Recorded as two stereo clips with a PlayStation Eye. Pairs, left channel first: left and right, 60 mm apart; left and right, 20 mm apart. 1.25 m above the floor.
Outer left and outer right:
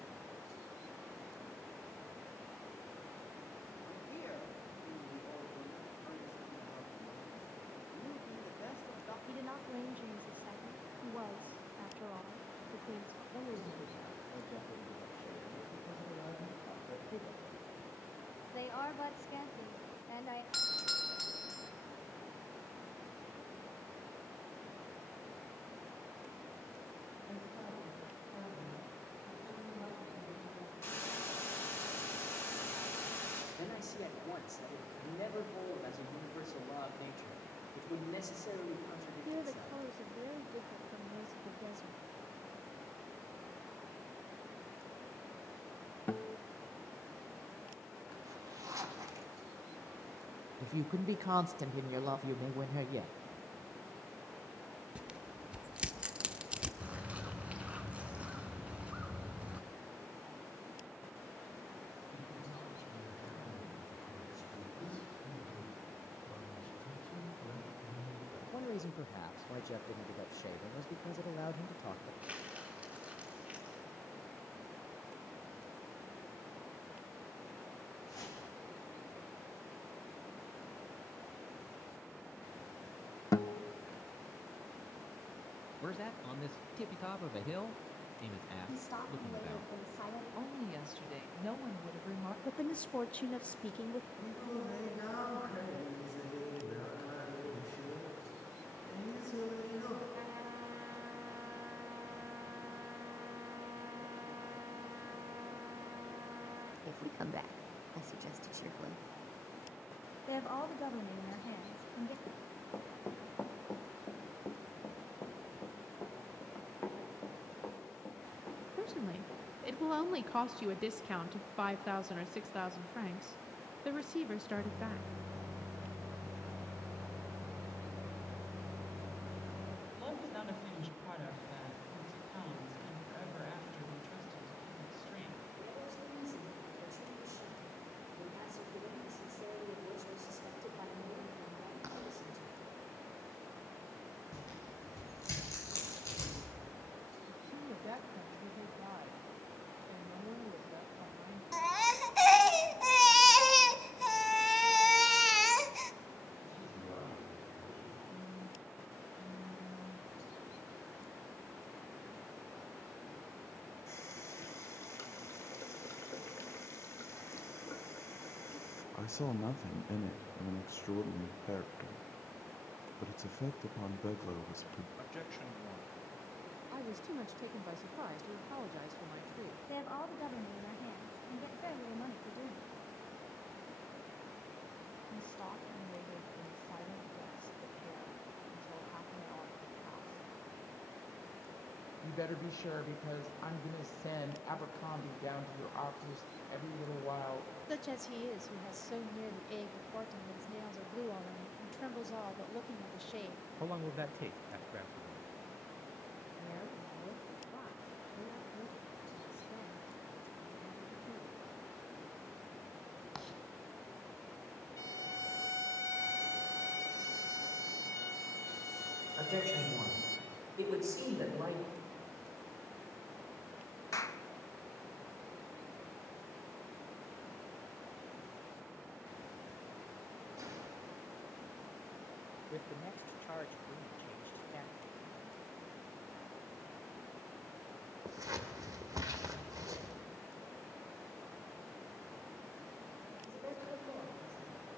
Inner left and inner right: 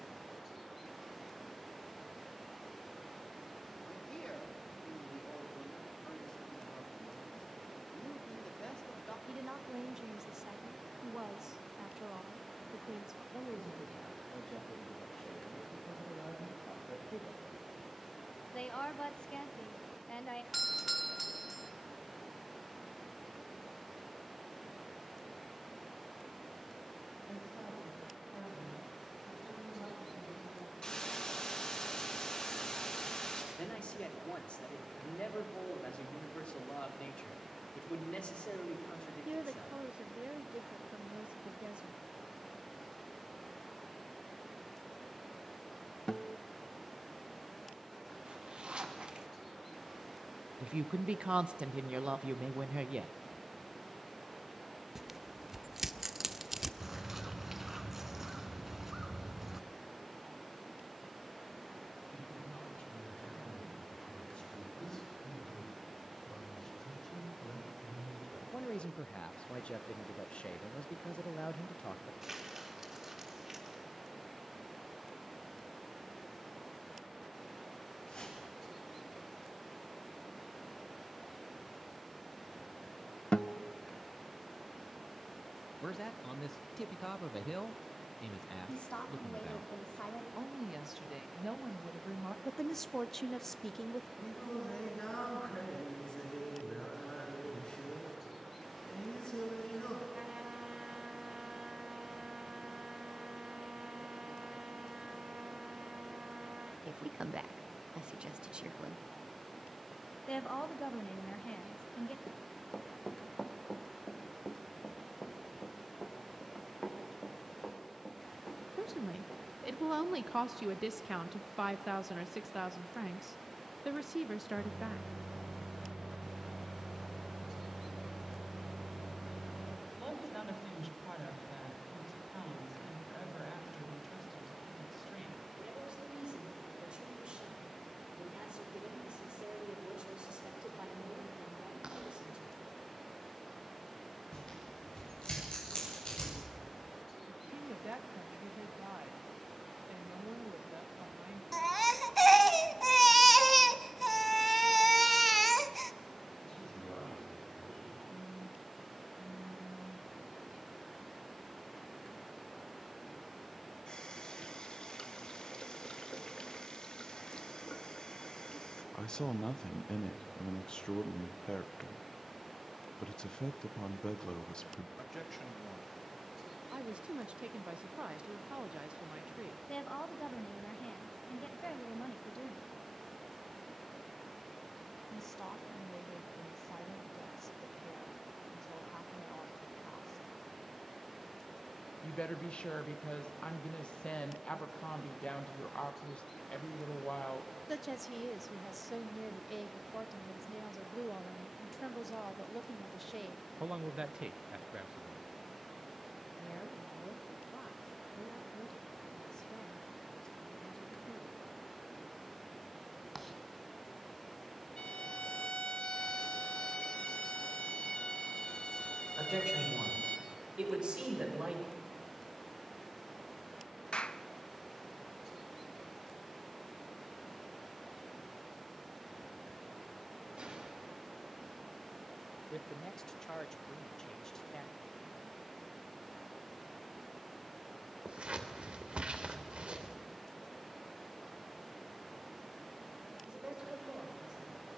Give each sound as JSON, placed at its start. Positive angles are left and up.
{"t": 3.8, "sound": "a man speaking", "side_deg": 45, "distance_m": 2.0}
{"t": 9.3, "sound": "a woman speaking", "side_deg": -25, "distance_m": 0.8}
{"t": 13.3, "sound": "a man speaking", "side_deg": 60, "distance_m": 2.5}
{"t": 18.5, "sound": "a woman speaking", "side_deg": 50, "distance_m": 1.0}
{"t": 20.5, "sound": "a doorbell", "side_deg": -5, "distance_m": 0.9}
{"t": 27.3, "sound": "a woman speaking", "side_deg": 15, "distance_m": 7.5}
{"t": 30.8, "sound": "a hiss", "side_deg": 45, "distance_m": 9.5}
{"t": 33.5, "sound": "a man speaking", "side_deg": 80, "distance_m": 2.5}
{"t": 39.2, "sound": "a woman speaking", "side_deg": -75, "distance_m": 0.6}
{"t": 46.1, "sound": "a guitar", "side_deg": 30, "distance_m": 0.9}
{"t": 48.2, "sound": "a zipper", "side_deg": -70, "distance_m": 2.5}
{"t": 50.6, "sound": "a woman speaking", "side_deg": -75, "distance_m": 0.7}
{"t": 55.0, "sound": "tearing paper", "side_deg": -15, "distance_m": 0.9}
{"t": 56.8, "sound": "a bird", "side_deg": -20, "distance_m": 2.0}
{"t": 62.1, "sound": "a man speaking", "side_deg": 85, "distance_m": 8.5}
{"t": 64.8, "sound": "a man speaking", "side_deg": 25, "distance_m": 5.5}
{"t": 68.5, "sound": "a man speaking", "side_deg": 75, "distance_m": 0.5}
{"t": 72.2, "sound": "crumpling", "side_deg": -25, "distance_m": 3.5}
{"t": 78.1, "sound": "a whoosh", "side_deg": 90, "distance_m": 8.5}
{"t": 83.3, "sound": "a guitar", "side_deg": 65, "distance_m": 0.7}
{"t": 85.8, "sound": "a man speaking", "side_deg": 15, "distance_m": 0.6}
{"t": 88.7, "sound": "a woman speaking", "side_deg": 75, "distance_m": 2.5}
{"t": 90.3, "sound": "a woman speaking", "side_deg": -15, "distance_m": 1.6}
{"t": 92.5, "sound": "a woman speaking", "side_deg": 20, "distance_m": 0.7}
{"t": 94.2, "sound": "singing", "side_deg": 60, "distance_m": 9.0}
{"t": 100.1, "sound": "a trumpet", "side_deg": -60, "distance_m": 2.0}
{"t": 106.8, "sound": "a woman speaking", "side_deg": -55, "distance_m": 0.5}
{"t": 110.3, "sound": "a woman speaking", "side_deg": 55, "distance_m": 1.4}
{"t": 112.3, "sound": "running footsteps", "side_deg": 35, "distance_m": 1.7}
{"t": 118.8, "sound": "a woman speaking", "side_deg": -10, "distance_m": 0.7}
{"t": 124.6, "sound": "a microwave", "side_deg": -70, "distance_m": 6.0}
{"t": 129.9, "sound": "a woman speaking", "side_deg": -5, "distance_m": 4.0}
{"t": 135.6, "sound": "a woman speaking", "side_deg": -60, "distance_m": 4.5}
{"t": 141.8, "sound": "writing", "side_deg": -50, "distance_m": 5.5}
{"t": 144.3, "sound": "tearing paper", "side_deg": 60, "distance_m": 9.0}
{"t": 147.3, "sound": "a woman speaking", "side_deg": -85, "distance_m": 1.9}
{"t": 151.5, "sound": "a baby crying", "side_deg": 0, "distance_m": 0.7}
{"t": 156.4, "sound": "a man speaking", "side_deg": 60, "distance_m": 7.5}
{"t": 158.1, "sound": "a phone buzzing", "side_deg": -20, "distance_m": 1.5}
{"t": 163.9, "sound": "a running tap", "side_deg": 50, "distance_m": 1.6}
{"t": 168.9, "sound": "a man speaking", "side_deg": 50, "distance_m": 0.9}
{"t": 175.0, "sound": "a man speaking", "side_deg": 10, "distance_m": 1.6}
{"t": 176.7, "sound": "a woman speaking", "side_deg": -70, "distance_m": 0.5}
{"t": 179.7, "sound": "a woman speaking", "side_deg": 45, "distance_m": 1.2}
{"t": 185.1, "sound": "a woman speaking", "side_deg": 20, "distance_m": 1.4}
{"t": 192.0, "sound": "a woman speaking", "side_deg": 70, "distance_m": 1.1}
{"t": 197.7, "sound": "a woman speaking", "side_deg": 5, "distance_m": 0.9}
{"t": 203.6, "sound": "a man speaking", "side_deg": -45, "distance_m": 0.6}
{"t": 206.3, "sound": "a woman speaking", "side_deg": 40, "distance_m": 1.8}
{"t": 213.2, "sound": "writing", "side_deg": 5, "distance_m": 2.0}
{"t": 214.8, "sound": "a violin", "side_deg": 65, "distance_m": 2.0}
{"t": 219.2, "sound": "a man speaking", "side_deg": -55, "distance_m": 6.5}
{"t": 223.9, "sound": "a clap", "side_deg": 65, "distance_m": 0.8}
{"t": 230.4, "sound": "a gunshot", "side_deg": -70, "distance_m": 3.0}
{"t": 232.5, "sound": "a man speaking", "side_deg": 35, "distance_m": 0.7}
{"t": 238.1, "sound": "scissors", "side_deg": -80, "distance_m": 2.5}
{"t": 243.2, "sound": "a woman speaking", "side_deg": -40, "distance_m": 5.0}